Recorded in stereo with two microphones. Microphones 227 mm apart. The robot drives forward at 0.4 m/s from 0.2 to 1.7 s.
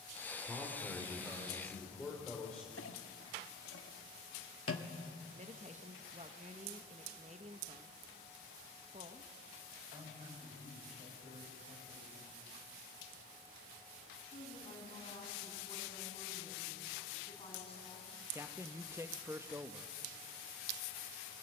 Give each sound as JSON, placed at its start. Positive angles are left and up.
{"t": 0.4, "sound": "a man speaking", "side_deg": 5, "distance_m": 2.5}
{"t": 2.8, "sound": "a clink", "side_deg": 75, "distance_m": 1.4}
{"t": 5.3, "sound": "a woman speaking", "side_deg": -30, "distance_m": 1.2}
{"t": 9.9, "sound": "a man speaking", "side_deg": -30, "distance_m": 6.0}
{"t": 14.2, "sound": "a woman speaking", "side_deg": 25, "distance_m": 6.5}
{"t": 18.3, "sound": "a man speaking", "side_deg": -10, "distance_m": 0.8}